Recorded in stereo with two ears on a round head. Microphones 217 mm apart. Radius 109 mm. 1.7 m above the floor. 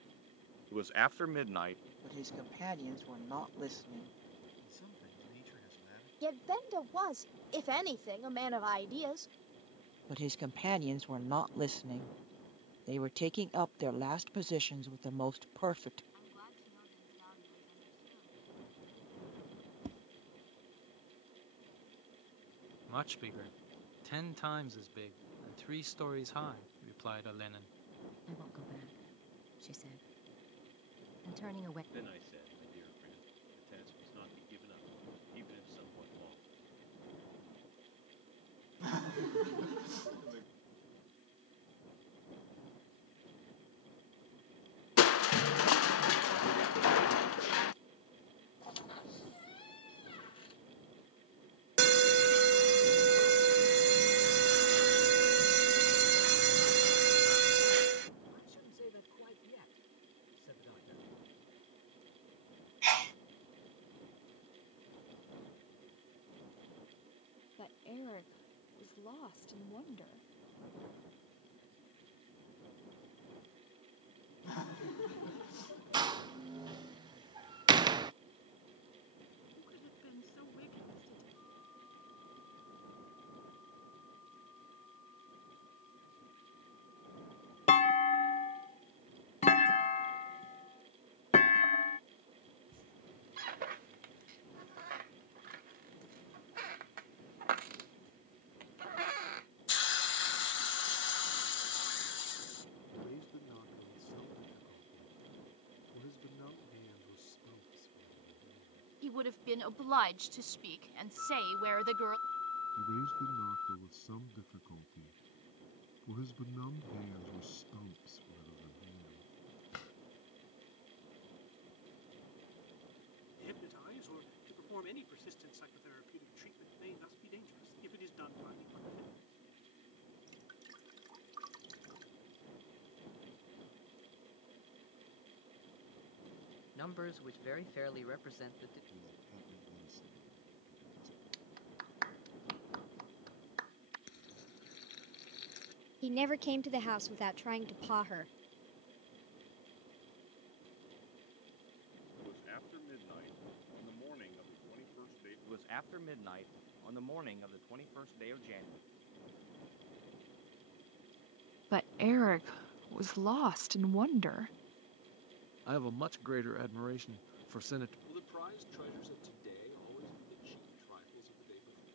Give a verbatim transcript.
It was after midnight, but his companions were not listening. Yet Benda was, if anything, a man of ideas. But his companions were not listening. They were taking up their last positions with the most perfect. Much bigger. Ten times as big, and three stories high, replied Olenin. I won't go back, she said. And turning away. Then I said, my dear friend, the task must not be given up, even if somewhat long. Eric was lost in wonder. Who could have been so wicked as to do? He would have been obliged to speak and say where the girl... He raised the knocker with some difficulty, for his benumbed hands were stumps rather than hands. To hypnotize or to perform any persistent psychotherapeutic treatment may thus be dangerous if it is done by the numbers which very fairly represent the... He never came to the house without trying to paw her. It was after midnight on the morning of the twenty-first day. It was after midnight on the morning of the twenty-first day of January. But Eric was lost in wonder. I have a much greater admiration for Senator. Will the prized treasures of today always be the cheap trifles of the day before?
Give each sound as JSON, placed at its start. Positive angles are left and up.
{"t": 0.7, "sound": "a man speaking", "side_deg": -25}
{"t": 2.0, "sound": "a woman speaking", "side_deg": -15}
{"t": 4.6, "sound": "a man speaking", "side_deg": 60}
{"t": 6.2, "sound": "a woman speaking", "side_deg": -15}
{"t": 10.1, "sound": "a woman speaking", "side_deg": -20}
{"t": 16.1, "sound": "a woman speaking", "side_deg": 75}
{"t": 19.9, "sound": "tapping", "side_deg": -30}
{"t": 22.9, "sound": "a man speaking", "side_deg": -65}
{"t": 28.3, "sound": "a woman speaking", "side_deg": 0}
{"t": 31.9, "sound": "a man speaking", "side_deg": -45}
{"t": 38.8, "sound": "laughter", "side_deg": -60}
{"t": 45.0, "sound": "crushing", "side_deg": 60}
{"t": 48.6, "sound": "a squeak", "side_deg": 20}
{"t": 51.8, "sound": "an alarm", "side_deg": -45}
{"t": 58.3, "sound": "a man speaking", "side_deg": 60}
{"t": 62.8, "sound": "a sneeze", "side_deg": -65}
{"t": 67.6, "sound": "a woman speaking", "side_deg": 25}
{"t": 74.4, "sound": "laughter", "side_deg": 70}
{"t": 75.9, "sound": "a door slam", "side_deg": -20}
{"t": 79.6, "sound": "a woman speaking", "side_deg": 60}
{"t": 81.3, "sound": "a flute", "side_deg": 80}
{"t": 87.7, "sound": "a clunk", "side_deg": 30}
{"t": 92.7, "sound": "a squeak", "side_deg": -35}
{"t": 99.7, "sound": "a hiss", "side_deg": 50}
{"t": 102.9, "sound": "a man speaking", "side_deg": 75}
{"t": 109.0, "sound": "a woman speaking", "side_deg": -70}
{"t": 111.2, "sound": "a flute", "side_deg": 70}
{"t": 112.8, "sound": "a man speaking", "side_deg": 55}
{"t": 119.7, "sound": "a drawer", "side_deg": 65}
{"t": 123.4, "sound": "a man speaking", "side_deg": 65}
{"t": 130.3, "sound": "dripping", "side_deg": -20}
{"t": 136.8, "sound": "a man speaking", "side_deg": 55}
{"t": 138.9, "sound": "a man speaking", "side_deg": -30}
{"t": 141.3, "sound": "a clap", "side_deg": -40}
{"t": 144.1, "sound": "frying", "side_deg": 75}
{"t": 146.0, "sound": "a woman speaking", "side_deg": -25}
{"t": 152.2, "sound": "a man speaking", "side_deg": 45}
{"t": 155.5, "sound": "a man speaking", "side_deg": -85}
{"t": 161.7, "sound": "a woman speaking", "side_deg": -75}
{"t": 165.7, "sound": "a man speaking", "side_deg": -60}
{"t": 168.1, "sound": "a man speaking", "side_deg": 65}